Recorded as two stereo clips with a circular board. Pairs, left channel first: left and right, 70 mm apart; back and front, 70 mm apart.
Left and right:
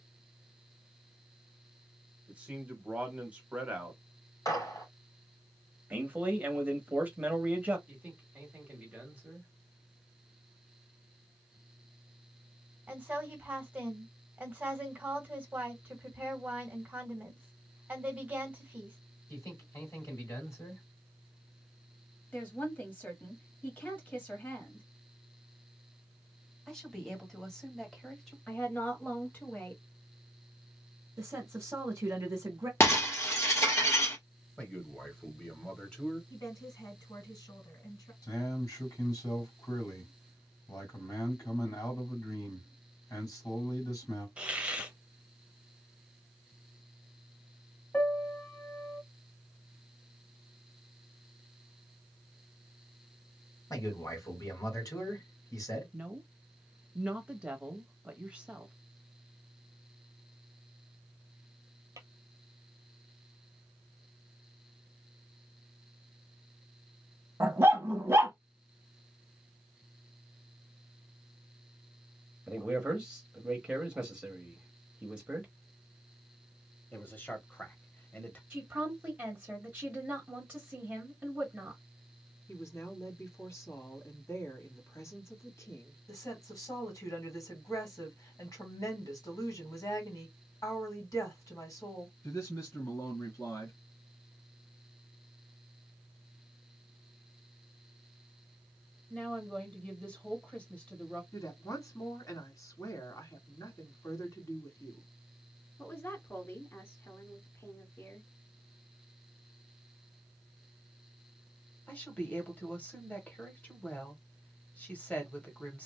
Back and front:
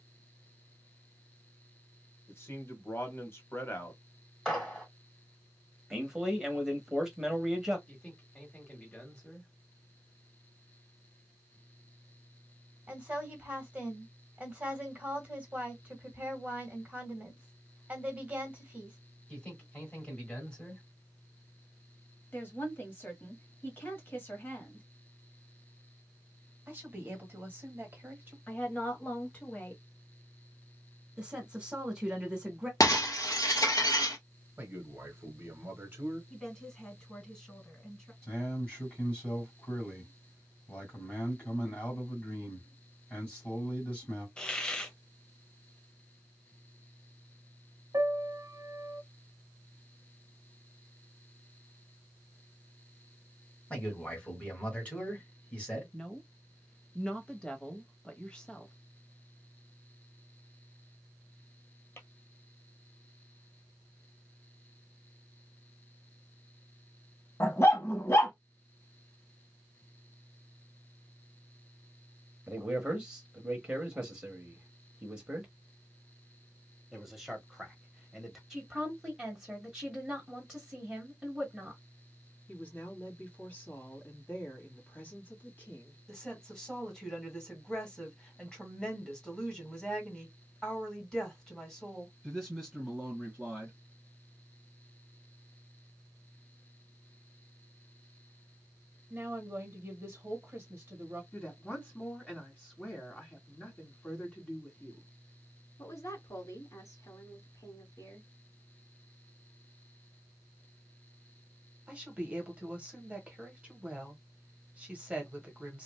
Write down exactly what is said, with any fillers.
It seemed to broaden and spread out. Painfully and with enforced mental readjustment. Do you think anything can be done, sir? And so he passed in, and Sazin called to his wife to prepare wine and condiments, and they began to feast. Do you think anything can be done, sir? There's one thing certain. He can't kiss her hand. I shall be able to assume that character. I had not long to wait. The sense of solitude under this aggressive... My good wife will be a mother to her. He bent his head toward his shoulder and... Sam shook himself queerly, like a man coming out of a dream, and slowly dismounted. My good wife will be a mother to her, he said. No, not the devil, but yourself. I think we are first. A great care is necessary, he whispered. There was a sharp crack, and the... She promptly answered that she did not want to see him and would not. He was now led before Saul, and there, in the presence of the king, the sense of solitude under this aggressive and tremendous delusion was agony, hourly death to my soul. To this Mister Malone replied, Now I'm going to give this whole Christmas to the rough. Do that once more, and I swear I have nothing further to do with you. What was that, Colby? Asked Helen with a pang of fear. I shall be able to assume that character well, she said with a grim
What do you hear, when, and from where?
2.3 s a man speaking: 145° right, 1.2 m
4.5 s a gunshot: 100° left, 2 m
5.9 s a man speaking: 75° right, 1.0 m
7.9 s a man speaking: 125° right, 1.6 m
12.9 s a woman speaking: 50° right, 1.6 m
19.3 s a man speaking: 110° left, 2 m
22.3 s a woman speaking: 145° left, 1.5 m
26.7 s a woman speaking: 15° left, 1.3 m
28.5 s a woman speaking: 135° left, 1.4 m
31.2 s a woman speaking: 70° right, 1.1 m
32.8 s breaking glass: 145° left, 1.4 m
34.6 s a man speaking: 25° left, 1.0 m
36.3 s a woman speaking: 95° left, 2.0 m
38.2 s a man speaking: 110° left, 2 m
44.4 s a hiss: 120° right, 0.7 m
47.9 s a piano: 25° left, 0.8 m
53.7 s a man speaking: 110° left, 1.9 m
55.9 s a woman speaking: 125° right, 0.9 m
62.0 s tapping: 125° right, 1.1 m
67.4 s a dog barking: 135° right, 0.8 m
72.5 s a man speaking: 45° right, 1.0 m
76.9 s a man speaking: 75° left, 1.0 m
78.5 s a woman speaking: 70° right, 1.4 m
82.5 s a woman speaking: 125° left, 1.7 m
86.1 s a woman speaking: 100° left, 2.0 m
92.2 s a man speaking: 80° left, 1.8 m
99.1 s a woman speaking: 30° left, 1.2 m
101.3 s a woman speaking: 120° left, 1.8 m
105.8 s a woman speaking: 140° left, 1.7 m
111.9 s a woman speaking: 50° left, 1.1 m